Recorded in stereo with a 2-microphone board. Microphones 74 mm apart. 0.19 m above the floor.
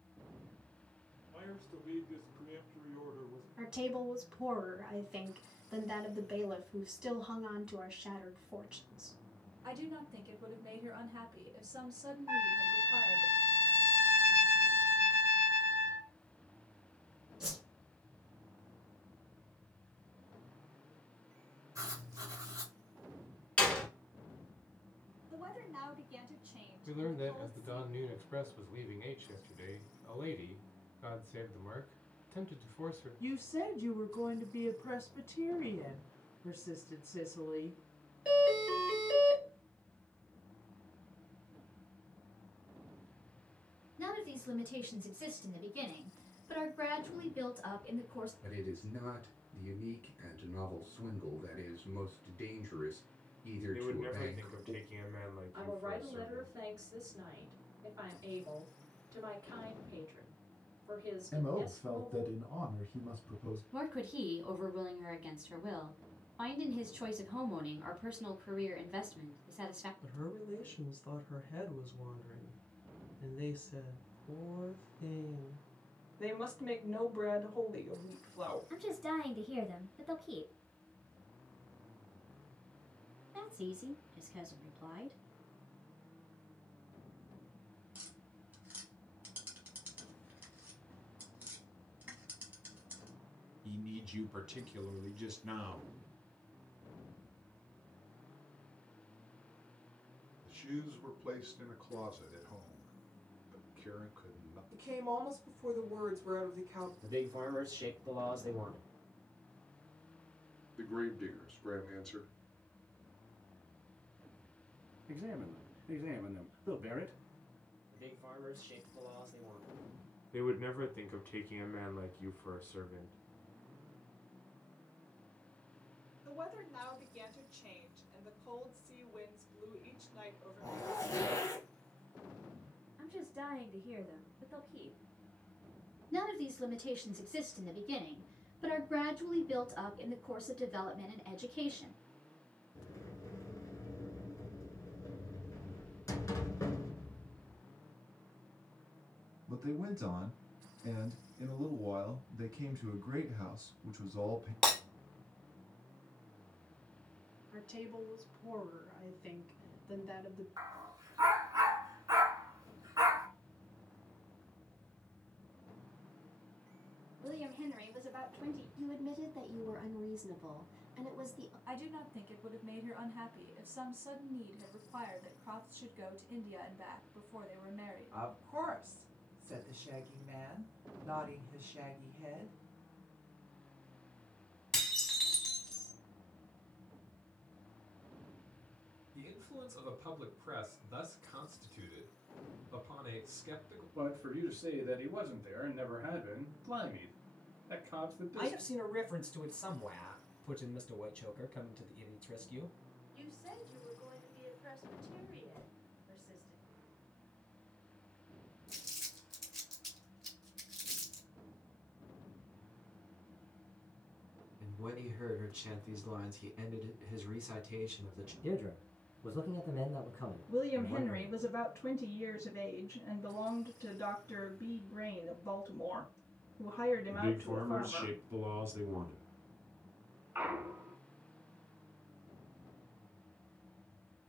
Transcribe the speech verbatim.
I urge to leave this peremptory order with... Our table was poorer, I think, than that of the bailiff who still hung on to our shattered fortunes. I do not think it would have made her unhappy if some sudden need had required it. The weather now began to change. We learned that as the Dawn Noon Express was leaving H yesterday, a lady, God save the mark, attempted to force her... You said you were going to be a Presbyterian, persisted Cicely. None of these limitations exist in the beginning, but are gradually built up in the course... But it is not the unique and novel swindle that is most dangerous, either they to a bank... They would never think of taking a man like you I will write a letter of thanks this night, if I am able, to my kind patron. For his M O felt that in honor he must propose. Nor could he, overruling her against her will, find in his choice of homeowning or personal career investment the satisfaction. But her relations thought her head was wandering, and they said, poor thing. They must make no bread wholly of wheat flour. I'm just dying to hear them, but they'll keep. That's easy, his cousin replied. He needs you particularly just now. The shoes were placed in a closet at home, but Karen could not. It came almost before the words were out of the cow. The big farmers shaped the laws they wanted. The grave diggers, Graham answered. Examine them. Examine them. They'll bear it. The big farmers shaped the laws they wanted. They would never think of taking a man like you for a servant. The weather now began to change, and the cold sea winds blew each night over me. I'm just dying to hear them, but they'll keep. None of these limitations exist in the beginning, but are gradually built up in the course of development and education. But they went on, and in a little while they came to a great house, which was all painted. Our table was poorer, I think, than that of the... William Henry was about twenty. You admitted that you were unreasonable, and it was the... I do not think it would have made her unhappy if some sudden need had required that Crofts should go to India and back before they were married. Of course, said the shaggy man, nodding his shaggy head. The influence of a public press thus constituted upon a skeptical... But for you to say that he wasn't there and never had been, blimey, that cobs the business. I have seen a reference to it somewhere, put in Mister Whitechoker, coming to the idiot's rescue. You said you were going to be a Presbyterian, persisted. And when he heard her chant these lines, he ended his recitation of the... Ch- Deirdre was looking at the men that were coming. William Henry was about twenty years of age and belonged to Doctor B. Brain of Baltimore, who hired him out to a farmer. Big farmers shaped the laws they wanted.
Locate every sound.
1.3 s a man speaking: 10° left (ahead or behind), 2.5 m; by 3.5 s centre (ahead or behind), 1.4 m
3.6 s a woman speaking: 10° right (ahead or behind), 1.2 m
9.6 s a woman speaking: 60° right (ahead or behind), 1.8 m
12.3 s a trumpet: 40° right (ahead or behind), 0.9 m
17.4 s a whoosh: 5° right (ahead or behind), 1.8 m
21.8 s writing: 50° right (ahead or behind), 2.5 m
23.6 s a door slam: 15° left (ahead or behind), 1.9 m
25.3 s a woman speaking: 20° right (ahead or behind), 1.3 m
26.9 s a man speaking: 25° left (ahead or behind), 1.2 m
33.2 s a woman speaking: 35° left (ahead or behind), 1.4 m
38.2 s a doorbell: 10° right (ahead or behind), 1.7 m
44.0 s a woman speaking: 25° left (ahead or behind), 2 m
48.4 s a man speaking: 25° left (ahead or behind), 1.7 m
53.7 s a man speaking: centre (ahead or behind), 1.7 m
55.5 s a woman speaking: 50° right (ahead or behind), 2.0 m
61.3 s a man speaking: 20° left (ahead or behind), 1.7 m
63.7 s a woman speaking: 15° right (ahead or behind), 1.1 m
70.0 s a woman speaking: 25° left (ahead or behind), 1.1 m
76.2 s a woman speaking: 15° left (ahead or behind), 1.1 m
78.7 s a woman speaking: centre (ahead or behind), 1.3 m
83.3 s a woman speaking: 15° right (ahead or behind), 1.1 m
88.0 s tapping: 25° right (ahead or behind), 1.1 m
93.6 s a man speaking: 5° right (ahead or behind), 1.0 m
100.4 s a man speaking: 20° right (ahead or behind), 1.7 m
104.7 s a woman speaking: 40° right (ahead or behind), 1.7 m
107.0 s a man speaking: 50° right (ahead or behind), 1.9 m
110.8 s a man speaking: 5° left (ahead or behind), 1.6 m
115.1 s a man speaking: 25° right (ahead or behind), 1.2 m
117.9 s a man speaking: 35° right (ahead or behind), 1.6 m
120.3 s a man speaking: 25° left (ahead or behind), 1.2 m
126.2 s a woman speaking: 5° left (ahead or behind), 2 m
130.6 s a zipper: 45° left (ahead or behind), 1.3 m
133.0 s a woman speaking: 15° right (ahead or behind), 1.6 m
136.1 s a woman speaking: 15° left (ahead or behind), 2 m
142.8 s a sliding door: 45° left (ahead or behind), 0.9 m
149.5 s a man speaking: 55° right (ahead or behind), 2.5 m
154.6 s breaking glass: 10° left (ahead or behind), 1.8 m
157.5 s a woman speaking: 15° left (ahead or behind), 1.3 m
160.6 s a dog barking: 55° right (ahead or behind), 0.8 m
167.2 s a woman speaking: 20° right (ahead or behind), 1.1 m
168.8 s a woman speaking: 15° right (ahead or behind), 1.3 m
171.7 s a woman speaking: 30° right (ahead or behind), 1.1 m
178.1 s a woman speaking: 30° right (ahead or behind), 1.8 m
184.7 s dishes clattering: 10° left (ahead or behind), 0.9 m
189.1 s a man speaking: 35° right (ahead or behind), 1.5 m
193.9 s a man speaking: 40° right (ahead or behind), 1.6 m
198.4 s a man speaking: 15° left (ahead or behind), 1.0 m
203.1 s a woman speaking: 5° left (ahead or behind), 2 m
205.5 s a whoosh: 30° left (ahead or behind), 0.7 m
208.7 s crumpling: 5° left (ahead or behind), 2 m
214.6 s a man speaking: 20° right (ahead or behind), 1.9 m
218.4 s a man speaking: 35° left (ahead or behind), 1.3 m
220.5 s a woman speaking: 35° left (ahead or behind), 1.7 m
227.1 s a man speaking: 35° right (ahead or behind), 1.3 m
230.3 s a clunk: 25° right (ahead or behind), 0.5 m